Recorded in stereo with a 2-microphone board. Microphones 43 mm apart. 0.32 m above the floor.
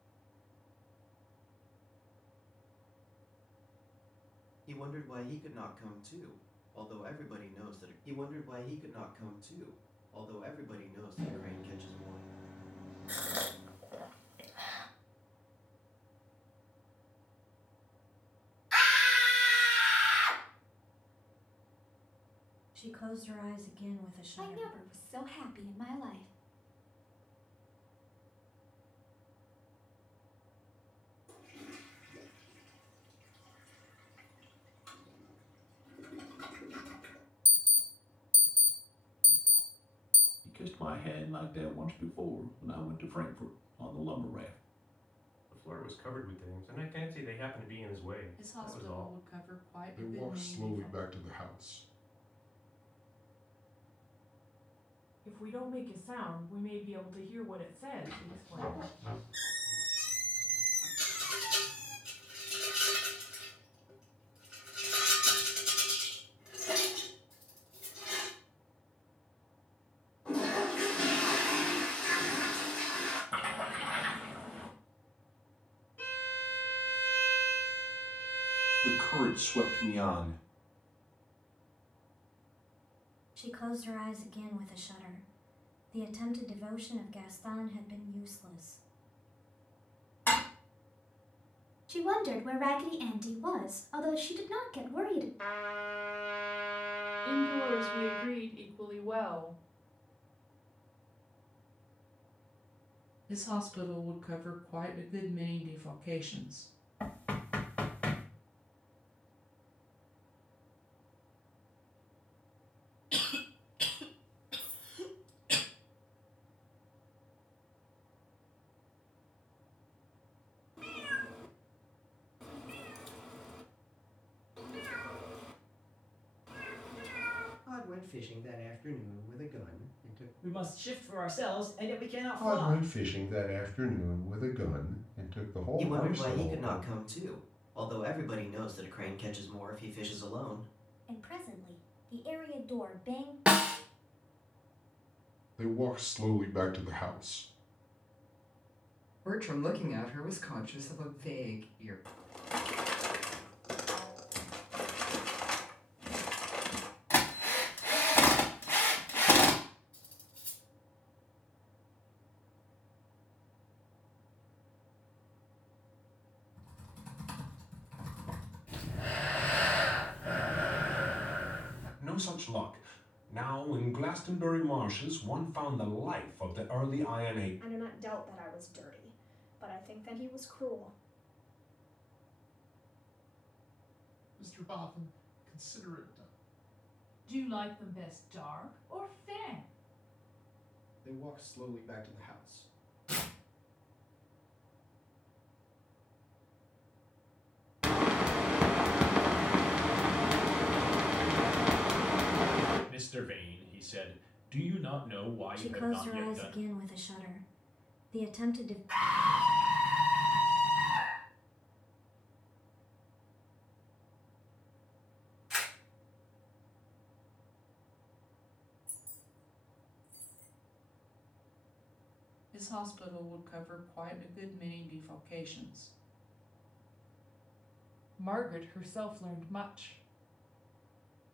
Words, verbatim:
He wondered why he could not come too, although everybody knows that a, he wondered why he could not come too, although everybody knows that a crane catches more. She closed her eyes again with a shudder. I never was so happy in my life. He kissed my hand like that once before when I went to Frankfurt on the lumber raft. The floor was covered with things, and I fancy they happened to be in his way. His hospital would cover quite a bit. They walked slowly back to the house. If we don't make a sound, we may be able to hear what it says, he explained. The current swept me on. She closed her eyes again with a shudder. The attempted devotion of Gaston had been useless. She wondered where Raggedy Andy was, although she did not get worried. Indoors we agreed equally well. This hospital would cover quite a good many defalcations. Went fishing that afternoon with a gun and took... We must shift for ourselves, and yet we cannot fly. I went fishing that afternoon with a gun and took the whole... He wondered why he could not come too, although everybody knows that a crane catches more if he fishes alone. And presently, the area door banged... They walked slowly back to the house. Bertram, looking at her, was conscious of a vague ear... Such luck. Now, in Glastonbury marshes, one found the life of the early Iron Age. I do not doubt that I was dirty, but I think that he was cruel. Mister Boffin, consider it done. Do you like them best dark or fair? They walked slowly back to the house. Mister Vane, he said, do you not know why you have not yet done... She closed her eyes again with a shudder. The attempted to... This hospital would cover quite a good many defalcations. Margaret herself learned much.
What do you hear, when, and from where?
4.7 s a man speaking: 15° left (ahead or behind), 0.9 m
8.1 s a man speaking: centre (ahead or behind), 1.6 m
11.2 s a microwave: 10° right (ahead or behind), 2.0 m
13.1 s a gasp: 45° right (ahead or behind), 0.8 m
18.7 s a scream: 5° left (ahead or behind), 1.7 m
22.8 s a woman speaking: 20° right (ahead or behind), 2 m
24.4 s a woman speaking: 15° left (ahead or behind), 1.2 m
31.3 s a toilet flushing: centre (ahead or behind), 2.5 m
37.5 s an alarm: 50° left (ahead or behind), 1.8 m
40.4 s a man speaking: 30° left (ahead or behind), 1.9 m
45.5 s a man speaking: 40° left (ahead or behind), 1.5 m
48.4 s a woman speaking: 15° left (ahead or behind), 2 m
50.0 s a man speaking: 20° right (ahead or behind), 1.1 m
55.2 s a woman speaking: 30° left (ahead or behind), 2 m
58.0 s a squeak: 15° left (ahead or behind), 3 m
61.0 s a rattle: 15° right (ahead or behind), 2.5 m
67.3 s cutlery clinking: 5° left (ahead or behind), 2 m
70.2 s a toilet flushing: 15° left (ahead or behind), 2.5 m
73.3 s a splash: centre (ahead or behind), 3 m
76.0 s a violin: 55° left (ahead or behind), 1.4 m
78.8 s a man speaking: 45° left (ahead or behind), 1.3 m
83.4 s a woman speaking: 10° right (ahead or behind), 1.5 m
90.3 s dishes clattering: 55° left (ahead or behind), 1.4 m
91.9 s a woman speaking: 10° right (ahead or behind), 2 m
95.4 s a trumpet: 20° left (ahead or behind), 0.8 m
97.2 s a woman speaking: centre (ahead or behind), 0.9 m
103.3 s a woman speaking: 20° right (ahead or behind), 1.8 m
107.0 s knocking: 35° left (ahead or behind), 0.9 m
113.1 s a cough: 25° left (ahead or behind), 1.7 m
114.6 s a dropped coin: 30° left (ahead or behind), 1.6 m
120.8 s a cat meowing: 5° left (ahead or behind), 0.7 m
127.7 s a man speaking: centre (ahead or behind), 2.5 m
130.4 s a man speaking: 20° left (ahead or behind), 2.5 m
132.4 s a man speaking: 20° right (ahead or behind), 0.9 m
135.8 s a man speaking: 5° left (ahead or behind), 2.5 m
141.1 s a woman speaking: 30° left (ahead or behind), 1.6 m
143.5 s a snare drum: 30° right (ahead or behind), 0.6 m
145.6 s a man speaking: 10° right (ahead or behind), 1.0 m
149.2 s a woman speaking: 25° left (ahead or behind), 2 m
152.1 s a drawer: 20° left (ahead or behind), 0.6 m
157.1 s a drill: 65° left (ahead or behind), 1.0 m
159.9 s cutlery clinking: 35° left (ahead or behind), 1.1 m
166.6 s typing on a keyboard: 5° left (ahead or behind), 2.5 m
168.7 s breathing: 30° left (ahead or behind), 2 m
172.0 s a man speaking: 35° left (ahead or behind), 1.8 m
177.6 s a woman speaking: 20° left (ahead or behind), 1.6 m
184.4 s a man speaking: 10° left (ahead or behind), 3 m
187.3 s a woman speaking: 10° left (ahead or behind), 3 m
191.0 s a man speaking: 30° left (ahead or behind), 2 m
193.1 s tearing paper: 25° left (ahead or behind), 1.0 m
197.8 s a pop: 20° right (ahead or behind), 0.9 m
202.9 s a man speaking: 30° right (ahead or behind), 0.9 m
205.6 s a woman speaking: 20° right (ahead or behind), 1.2 m
208.9 s a scream: 30° right (ahead or behind), 1.1 m
215.5 s a camera shutter: 5° right (ahead or behind), 2.5 m
218.9 s keys jangling: 55° left (ahead or behind), 1.3 m
222.5 s a woman speaking: 30° left (ahead or behind), 1.3 m
228.2 s a woman speaking: 20° right (ahead or behind), 1.0 m